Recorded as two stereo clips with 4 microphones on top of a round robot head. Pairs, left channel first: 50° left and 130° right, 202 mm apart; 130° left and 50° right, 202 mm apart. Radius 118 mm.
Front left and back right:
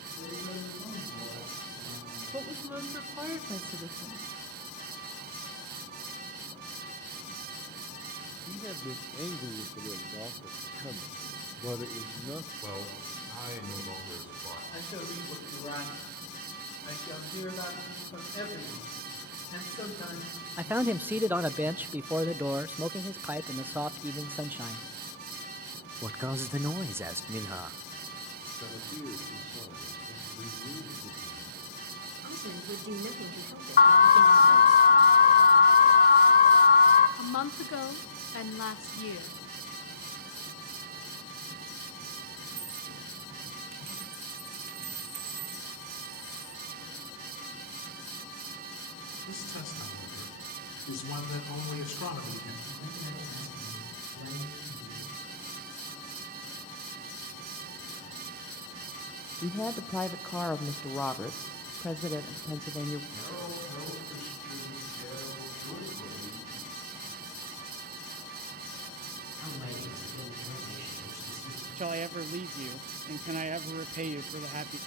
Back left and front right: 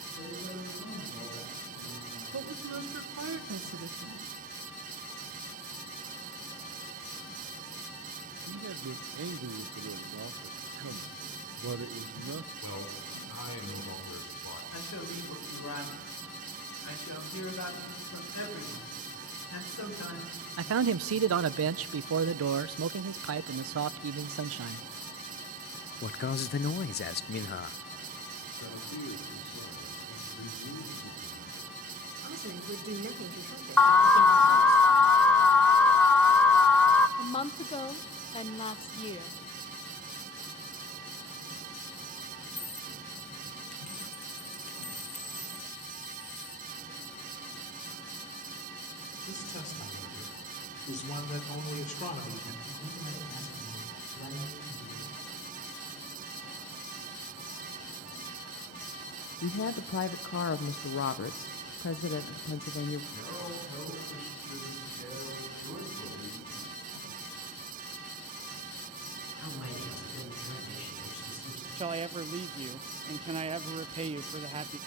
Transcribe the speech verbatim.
What was most required by citizens? He had been angry with the Lord God for coming, but it was not. Well, I no longer supply. I shall leave with you wrath. I shall hear that from everyone. And sometimes I found him seated on a bench before the door, smoking his pipe in the soft, even sunshine. What causes the noise? Asked Minha. Others would do nothing to help it, everything else. A month ago and last year. This test, however, is one that only astronomy can do. We had the private car of Mister Roberts, president of Pennsylvania. Shall I ever leave you, and can I ever repay you for the happy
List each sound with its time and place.
0.1 s a man speaking: 130° left, 9 m
2.3 s a woman speaking: 50° right, 1.2 m
8.5 s a man speaking: 45° right, 0.9 m
12.6 s a man speaking: 145° left, 4 m
14.7 s a man speaking: 120° left, 6.5 m
20.6 s a man speaking: 50° right, 0.6 m
26.0 s a man speaking: 155° left, 0.5 m
28.6 s a man speaking: 125° left, 3 m
32.2 s a woman speaking: 95° right, 1.5 m
33.8 s an alarm: 50° left, 1.4 m
37.2 s a woman speaking: 65° left, 0.9 m
42.6 s a dropped coin: 175° right, 4 m
49.3 s a man speaking: 75° left, 4.5 m
52.6 s a man speaking: 175° right, 7.5 m
59.4 s a woman speaking: 135° left, 0.9 m
63.1 s a man speaking: 135° left, 10 m
69.4 s a man speaking: 155° left, 9 m
71.8 s a man speaking: 100° right, 0.5 m